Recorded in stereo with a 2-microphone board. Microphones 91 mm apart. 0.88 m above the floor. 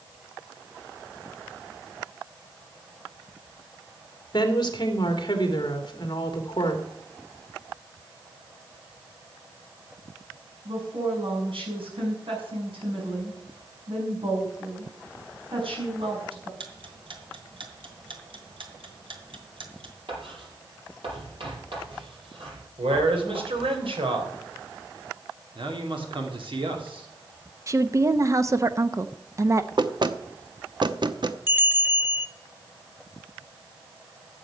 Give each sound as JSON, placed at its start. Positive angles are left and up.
{"t": 4.3, "sound": "a woman speaking", "side_deg": 50, "distance_m": 2.5}
{"t": 10.7, "sound": "a woman speaking", "side_deg": -85, "distance_m": 6.5}
{"t": 16.6, "sound": "ticking", "side_deg": -75, "distance_m": 2.5}
{"t": 20.1, "sound": "writing", "side_deg": -85, "distance_m": 9.5}
{"t": 22.8, "sound": "a man speaking", "side_deg": -85, "distance_m": 3.5}
{"t": 25.6, "sound": "a man speaking", "side_deg": -75, "distance_m": 2.5}
{"t": 27.7, "sound": "a woman speaking", "side_deg": -35, "distance_m": 0.8}
{"t": 29.8, "sound": "knocking", "side_deg": -55, "distance_m": 0.8}
{"t": 31.5, "sound": "a bell", "side_deg": -25, "distance_m": 0.9}